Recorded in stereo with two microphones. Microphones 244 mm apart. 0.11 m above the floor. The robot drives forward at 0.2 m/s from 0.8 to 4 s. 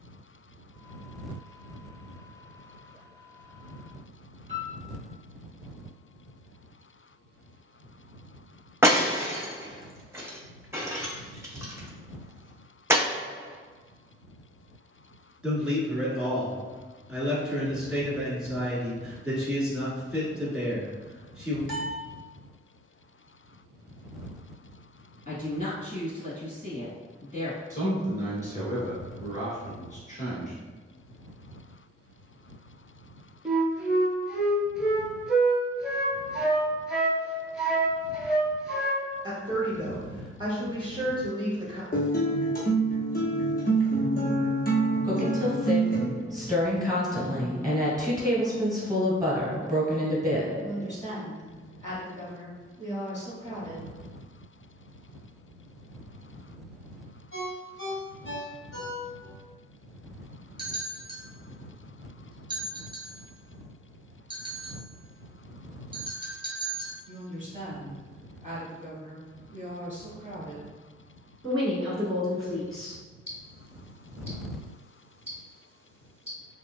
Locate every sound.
4.5 s a piano: 30° right (ahead or behind), 1.2 m
8.8 s breaking glass: 10° right (ahead or behind), 0.6 m
15.4 s a man speaking: 5° right (ahead or behind), 1.1 m
21.7 s a bell: 45° right (ahead or behind), 0.6 m
25.2 s a woman speaking: 30° left (ahead or behind), 1.2 m
27.7 s a man speaking: 30° left (ahead or behind), 1.3 m
33.5 s a flute: 5° right (ahead or behind), 0.6 m
39.2 s a woman speaking: 20° right (ahead or behind), 1.5 m
41.9 s a guitar: 40° left (ahead or behind), 0.9 m
45.0 s a woman speaking: 15° right (ahead or behind), 1.2 m
50.6 s a woman speaking: 30° right (ahead or behind), 1.3 m
57.3 s a ringtone: 55° left (ahead or behind), 1.0 m
60.6 s a bell: 20° right (ahead or behind), 0.9 m
67.1 s a woman speaking: 30° right (ahead or behind), 1.2 m
71.4 s a woman speaking: centre (ahead or behind), 1.3 m
73.3 s ticking: 10° left (ahead or behind), 0.6 m